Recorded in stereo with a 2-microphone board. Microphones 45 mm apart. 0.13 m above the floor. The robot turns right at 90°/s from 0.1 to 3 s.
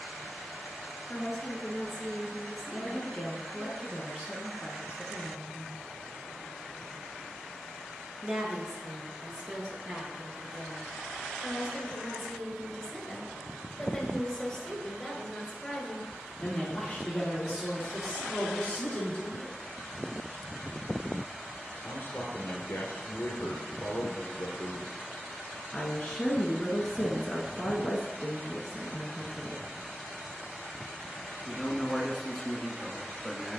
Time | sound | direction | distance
1.1 | a woman speaking | 140° left | 1.8 m
2.7 | a woman speaking | 5° right (ahead or behind) | 1.8 m
8.2 | a woman speaking | 35° right (ahead or behind) | 2 m
11.4 | a woman speaking | 15° left (ahead or behind) | 1.5 m
16.4 | a man speaking | 20° left (ahead or behind) | 3 m
21.8 | a man speaking | 45° left (ahead or behind) | 1.7 m
25.7 | a woman speaking | 15° left (ahead or behind) | 1.1 m
31.5 | a man speaking | 10° left (ahead or behind) | 1.1 m